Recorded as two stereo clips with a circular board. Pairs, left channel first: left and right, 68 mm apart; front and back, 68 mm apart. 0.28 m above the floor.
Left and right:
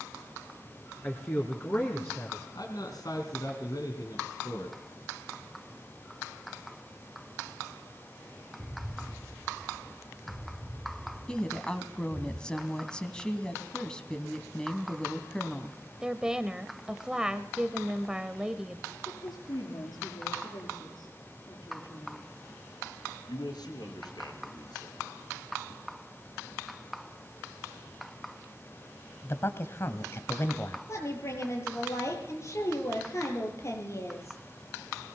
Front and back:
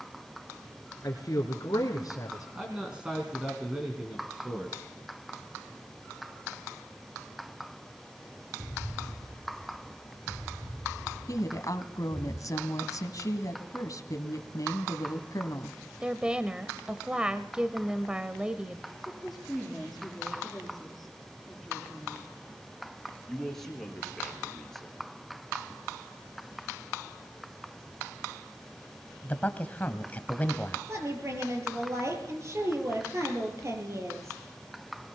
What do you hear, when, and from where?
1.0 s a man speaking: 30° left, 3 m
2.5 s a man speaking: 105° left, 3 m
8.6 s an explosion: 155° right, 7 m
11.3 s a woman speaking: 15° left, 1.8 m
16.0 s a woman speaking: 145° right, 0.9 m
19.0 s a woman speaking: 90° left, 5.5 m
23.3 s a man speaking: 85° left, 5 m
29.2 s a man speaking: 55° left, 1.3 m
30.9 s a woman speaking: 135° left, 6 m